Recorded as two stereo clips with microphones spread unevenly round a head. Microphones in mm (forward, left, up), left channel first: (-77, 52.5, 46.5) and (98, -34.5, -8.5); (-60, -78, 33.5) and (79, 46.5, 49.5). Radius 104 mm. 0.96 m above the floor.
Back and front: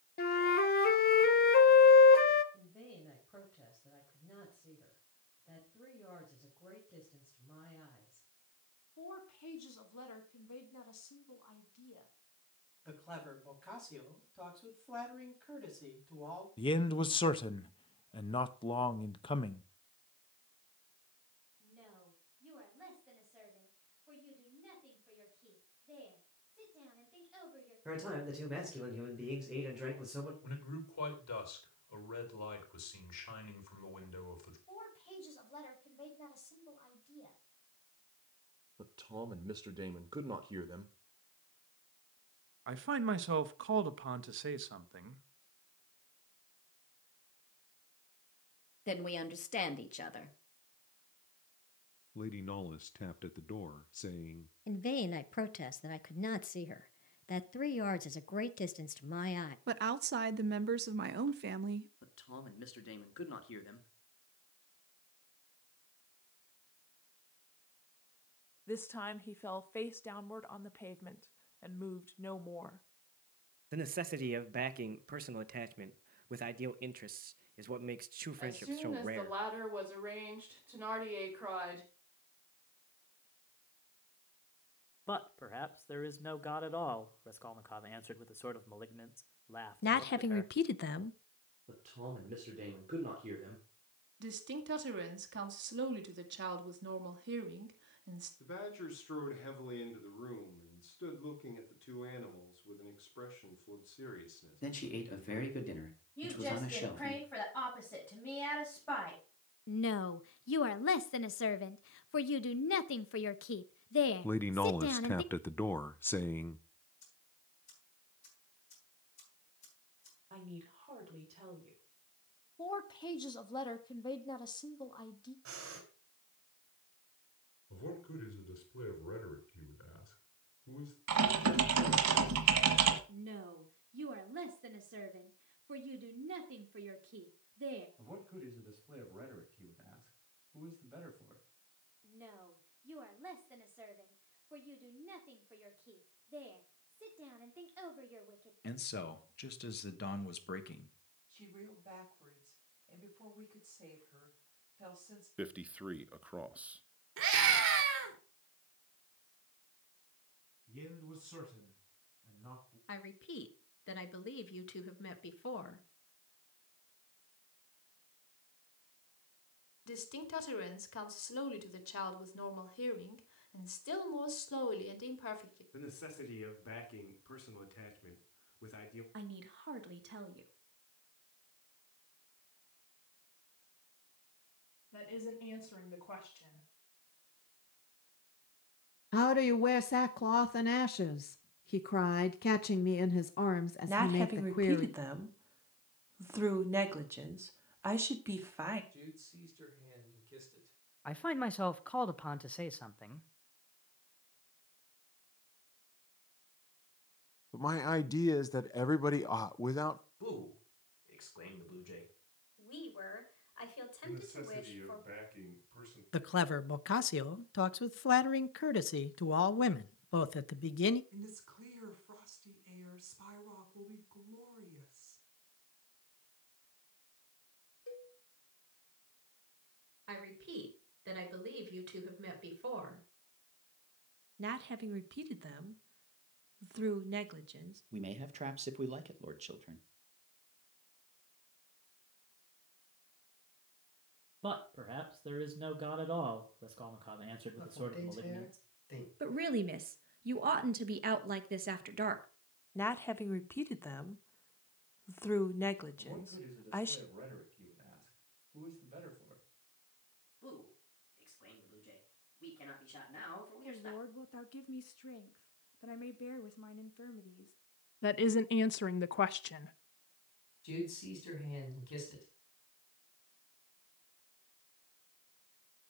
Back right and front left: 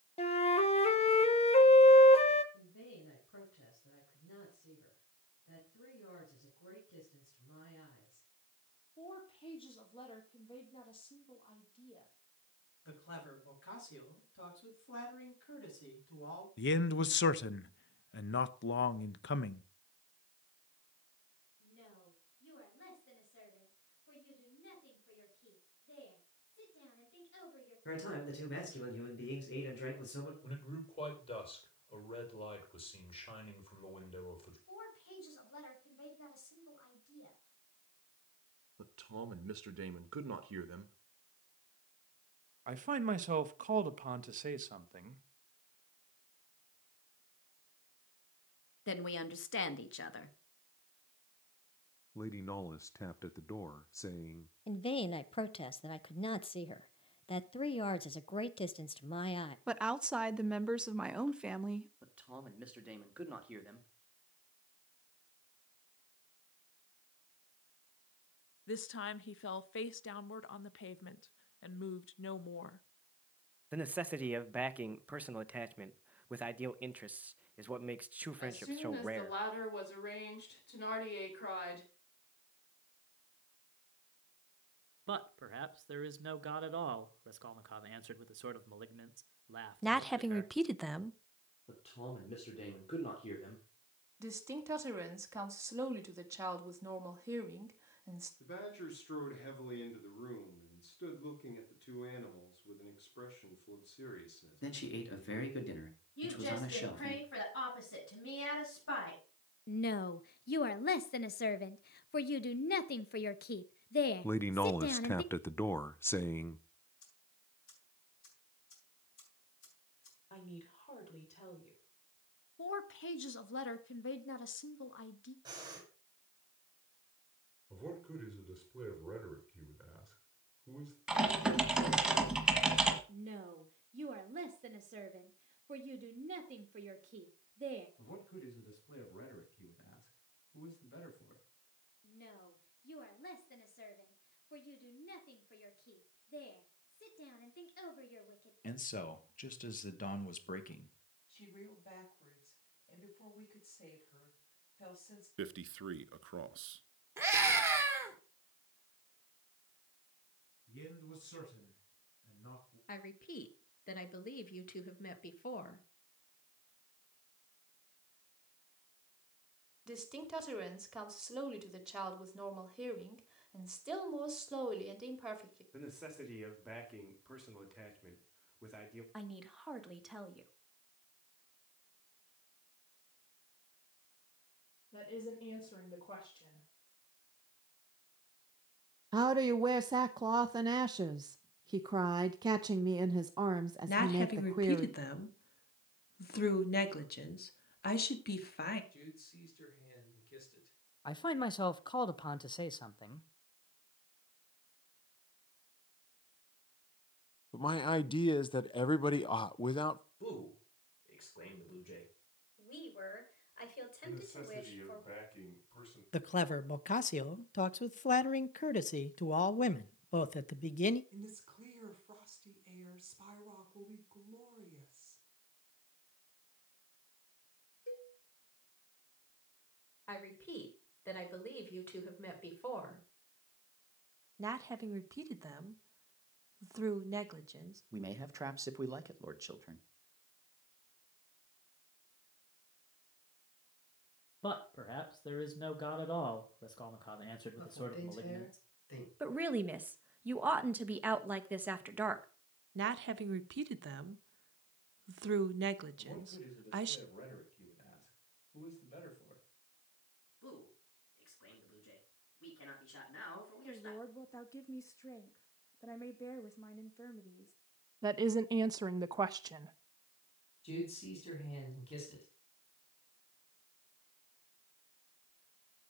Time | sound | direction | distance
0.2 | a flute | 165° right | 1.0 m
2.5 | a woman speaking | 125° right | 4 m
9.0 | a woman speaking | 160° left | 2.5 m
12.8 | a man speaking | 120° right | 6.5 m
16.6 | a man speaking | 135° right | 0.7 m
21.6 | a woman speaking | 110° right | 5 m
27.9 | a man speaking | 110° right | 3.5 m
30.4 | a man speaking | 160° left | 4 m
34.7 | a woman speaking | 145° right | 4.5 m
38.8 | a man speaking | 40° left | 0.9 m
42.7 | a man speaking | 10° right | 0.8 m
48.9 | a woman speaking | 150° right | 1.2 m
52.1 | a man speaking | 175° right | 0.5 m
54.7 | a woman speaking | 165° right | 0.7 m
59.7 | a woman speaking | 45° right | 0.7 m
62.0 | a man speaking | 125° left | 1.5 m
68.7 | a woman speaking | 125° right | 0.7 m
73.7 | a man speaking | 40° right | 0.8 m
78.4 | a woman speaking | 105° right | 4 m
85.1 | a man speaking | 70° left | 0.9 m
89.8 | a woman speaking | 140° left | 0.6 m
91.7 | a man speaking | 80° right | 2.5 m
94.2 | a woman speaking | 35° right | 2 m
98.4 | a man speaking | 170° right | 2.5 m
104.6 | a man speaking | 150° right | 2.5 m
106.2 | a woman speaking | 125° right | 6 m
109.7 | a woman speaking | 175° right | 0.6 m
114.2 | a man speaking | 105° right | 0.6 m
117.0 | ticking | 150° right | 6.5 m
120.3 | a woman speaking | 85° right | 4.5 m
122.6 | a woman speaking | 135° right | 1.2 m
125.5 | breathing | 25° right | 3.5 m
127.7 | a man speaking | 130° left | 4 m
131.1 | typing on a keyboard | 40° right | 1.5 m
133.1 | a woman speaking | 10° right | 1.5 m
138.0 | a man speaking | 110° right | 5 m
142.0 | a woman speaking | 105° right | 3 m
148.6 | a man speaking | 165° right | 1.3 m
151.3 | a woman speaking | 90° right | 6.5 m
155.4 | a man speaking | 50° left | 0.7 m
157.2 | a scream | 35° right | 3 m
160.7 | a man speaking | 110° right | 6 m
162.9 | a woman speaking | 170° right | 1.5 m
169.9 | a woman speaking | 130° left | 2.5 m
175.7 | a man speaking | 130° left | 2 m
179.1 | a woman speaking | 50° right | 2 m
184.9 | a woman speaking | 155° left | 3.5 m
189.1 | a woman speaking | 110° left | 0.6 m
193.9 | a woman speaking | 100° right | 1.5 m
198.9 | a man speaking | 100° right | 4.5 m
201.1 | a man speaking | 105° right | 0.7 m
207.5 | a man speaking | 125° right | 0.5 m
210.2 | a man speaking | 175° left | 3 m
212.6 | a woman speaking | 175° left | 4.5 m
214.0 | a man speaking | 75° right | 5.5 m
216.1 | a man speaking | 175° right | 0.6 m
221.1 | a woman speaking | 20° right | 3 m
227.9 | a cowbell | 175° right | 4.5 m
230.1 | a woman speaking | 60° right | 4 m
234.4 | a woman speaking | 35° right | 1.0 m
237.9 | a man speaking | 30° right | 1.0 m
244.4 | a man speaking | 75° right | 1.5 m
247.6 | a man speaking | 160° right | 5.5 m
249.2 | a woman speaking | 40° right | 1.3 m
252.8 | a woman speaking | 70° left | 0.9 m
256.0 | a man speaking | 85° right | 5.5 m
260.4 | a man speaking | 150° right | 7 m
263.6 | a woman speaking | 150° left | 1.6 m
268.0 | a woman speaking | 115° left | 0.6 m
270.6 | a man speaking | 165° left | 4 m